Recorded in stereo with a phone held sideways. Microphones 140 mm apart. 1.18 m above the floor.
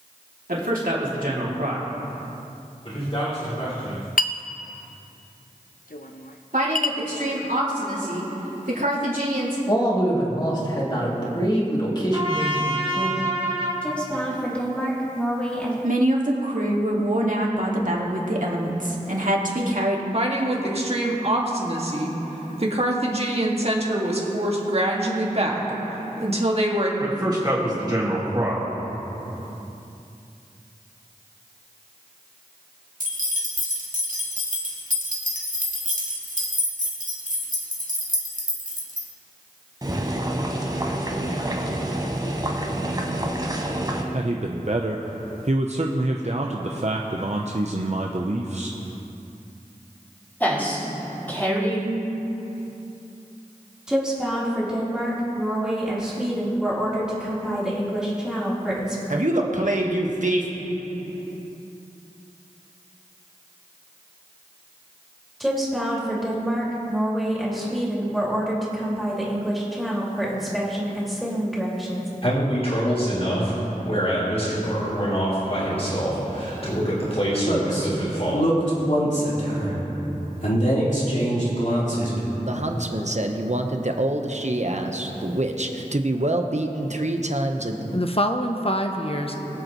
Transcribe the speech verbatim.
At first that was the general cry. But whose doubts the question? Do one more. Fighting with extreme obstinacy, the Carthaginians all would have been lost had not a brave little Kish ships bound for Denmark, Norway, and many of the crew were worn out by the battle with the elements and had to be carried. Fighting with extreme obstinacy, the Carthaginian center was forced gradually back until they were. At first that was the general cry. Had he been better, he would certainly have doubted the fact of Auntie's and my beliefs. Yes, carried. Ships bound for Denmark, Norway, and Sweden were ordered to come by the English Channel for inspection. Have you the plague, you thief? Ships bound for Denmark, Norway, and Sweden were ordered to come by the English Channel for inspection and sailing directions. Haven't we troubles enough? Whereat Mister Parker went off by himself to look at the place where the ship had fallen. Looked once at her, and then exchanged glances. The huntsman said he wanted the old she-ass, the witch, to be well beaten three times. In the following five years,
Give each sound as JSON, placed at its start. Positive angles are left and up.
{"t": 0.5, "sound": "a man speaking", "side_deg": -80, "distance_m": 2.5}
{"t": 2.9, "sound": "a man speaking", "side_deg": 45, "distance_m": 3.0}
{"t": 4.2, "sound": "a clink", "side_deg": 80, "distance_m": 0.6}
{"t": 6.5, "sound": "a woman speaking", "side_deg": -80, "distance_m": 4.0}
{"t": 9.7, "sound": "a man speaking", "side_deg": 30, "distance_m": 2.5}
{"t": 12.1, "sound": "a trumpet", "side_deg": -30, "distance_m": 3.0}
{"t": 13.8, "sound": "a woman speaking", "side_deg": 10, "distance_m": 3.0}
{"t": 15.8, "sound": "a woman speaking", "side_deg": -70, "distance_m": 2.0}
{"t": 20.1, "sound": "a woman speaking", "side_deg": -45, "distance_m": 1.9}
{"t": 27.0, "sound": "a man speaking", "side_deg": -25, "distance_m": 1.7}
{"t": 33.0, "sound": "keys jangling", "side_deg": -65, "distance_m": 1.9}
{"t": 39.8, "sound": "boiling", "side_deg": -30, "distance_m": 1.3}
{"t": 44.1, "sound": "a man speaking", "side_deg": -50, "distance_m": 0.7}
{"t": 50.4, "sound": "a woman speaking", "side_deg": 10, "distance_m": 5.0}
{"t": 53.9, "sound": "a woman speaking", "side_deg": -5, "distance_m": 3.5}
{"t": 59.1, "sound": "a man speaking", "side_deg": -60, "distance_m": 1.5}
{"t": 65.4, "sound": "a woman speaking", "side_deg": 0, "distance_m": 2.5}
{"t": 72.2, "sound": "a man speaking", "side_deg": 45, "distance_m": 4.5}
{"t": 77.5, "sound": "a man speaking", "side_deg": 60, "distance_m": 3.5}
{"t": 82.4, "sound": "a man speaking", "side_deg": -55, "distance_m": 1.0}
{"t": 87.9, "sound": "a woman speaking", "side_deg": 40, "distance_m": 0.8}